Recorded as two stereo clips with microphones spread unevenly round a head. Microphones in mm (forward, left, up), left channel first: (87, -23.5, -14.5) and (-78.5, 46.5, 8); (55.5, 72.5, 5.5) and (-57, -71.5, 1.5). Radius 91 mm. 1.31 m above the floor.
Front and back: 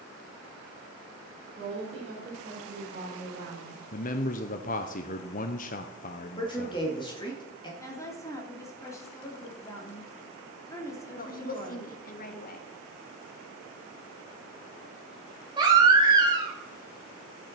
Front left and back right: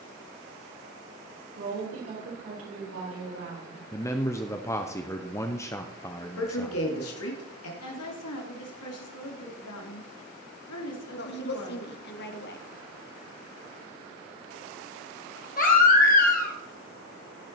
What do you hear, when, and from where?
1.6 s a woman speaking: 145° right, 4.5 m
3.9 s a man speaking: 20° right, 0.6 m
6.4 s a man speaking: 45° left, 2 m
7.8 s a woman speaking: 50° left, 3 m
11.2 s a woman speaking: 20° left, 1.4 m
15.6 s a baby crying: 95° left, 1.9 m